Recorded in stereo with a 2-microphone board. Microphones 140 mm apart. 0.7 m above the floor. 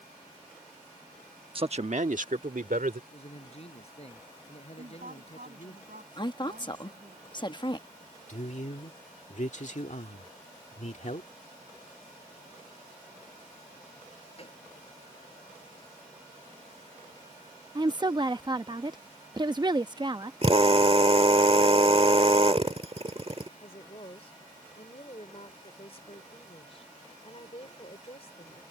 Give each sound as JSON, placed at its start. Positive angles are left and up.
{"t": 1.6, "sound": "a man speaking", "side_deg": -40}
{"t": 3.1, "sound": "a man speaking", "side_deg": 45}
{"t": 4.8, "sound": "a woman speaking", "side_deg": -75}
{"t": 6.2, "sound": "a woman speaking", "side_deg": 30}
{"t": 8.3, "sound": "a man speaking", "side_deg": 55}
{"t": 14.4, "sound": "a gunshot", "side_deg": 40}
{"t": 17.8, "sound": "a woman speaking", "side_deg": -30}
{"t": 20.4, "sound": "a drill", "side_deg": -40}
{"t": 23.6, "sound": "a woman speaking", "side_deg": 45}